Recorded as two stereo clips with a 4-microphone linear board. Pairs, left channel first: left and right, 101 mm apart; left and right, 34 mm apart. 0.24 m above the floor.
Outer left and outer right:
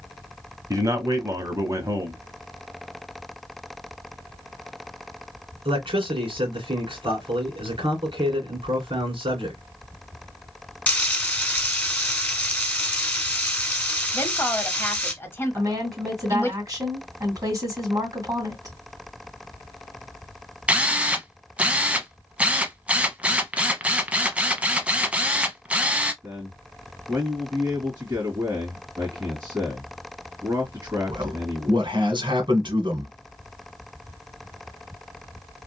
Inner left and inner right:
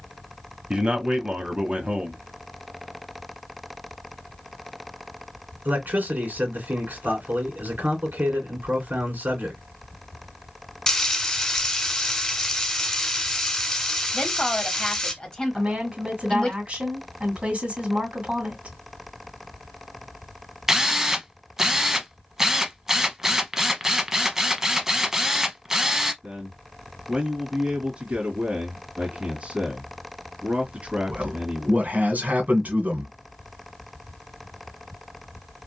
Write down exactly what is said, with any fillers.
He did not wait longer, but went home. Electricity, said the Phoenix thoughtfully, is a complicated and profound subject. Then followed a passage, a tempo. A man commits an action and places his mark upon it. Then, when you will be able to get away, I can't say. We're off the track well, anyway. What has happened to them?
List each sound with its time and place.
0.7 s a man speaking: 35° right (ahead or behind), 1.1 m
5.7 s a man speaking: 60° right (ahead or behind), 2 m
10.9 s frying: 15° left (ahead or behind), 1.0 m
14.1 s a woman speaking: 20° left (ahead or behind), 1.0 m
15.5 s a woman speaking: 35° right (ahead or behind), 2 m
20.7 s a drill: 15° right (ahead or behind), 0.7 m
26.2 s a man speaking: 30° right (ahead or behind), 2 m
31.1 s a man speaking: 55° right (ahead or behind), 1.7 m